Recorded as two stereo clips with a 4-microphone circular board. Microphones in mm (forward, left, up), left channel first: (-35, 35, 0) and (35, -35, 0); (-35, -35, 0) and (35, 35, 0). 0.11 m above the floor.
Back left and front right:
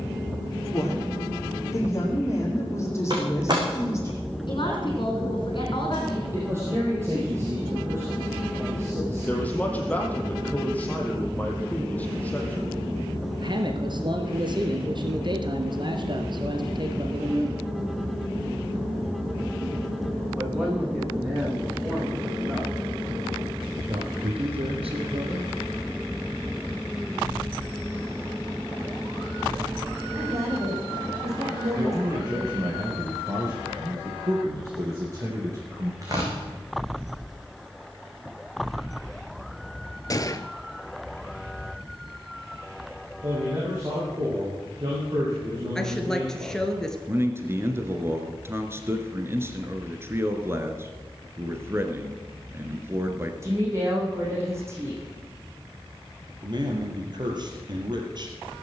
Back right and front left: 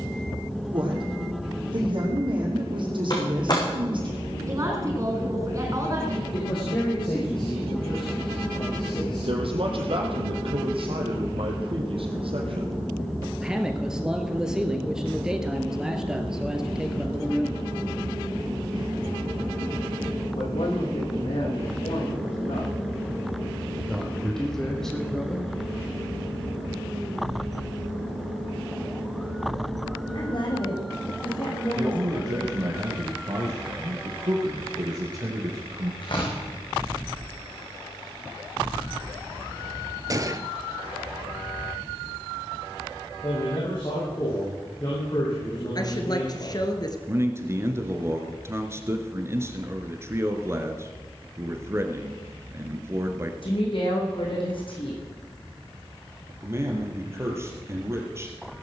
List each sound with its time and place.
0.7 s a woman speaking: 75° left, 5 m
3.1 s a door slam: 90° right, 5 m
4.5 s a woman speaking: 100° left, 5.5 m
6.3 s a man speaking: 105° right, 4.5 m
9.3 s a man speaking: 60° left, 3 m
13.4 s a man speaking: 35° right, 2 m
20.4 s a man speaking: 120° right, 9.5 m
23.9 s a man speaking: 50° right, 3.5 m
30.1 s a woman speaking: 100° right, 6 m
31.8 s a man speaking: 5° left, 3.5 m
36.0 s tearing paper: 100° right, 5.5 m
40.1 s a gunshot: 90° left, 0.7 m
43.2 s a man speaking: 90° right, 7.5 m
45.8 s a woman speaking: 145° right, 2 m
47.1 s a man speaking: straight ahead, 1.7 m
53.4 s a woman speaking: 105° right, 5.5 m
56.4 s a man speaking: 15° right, 3 m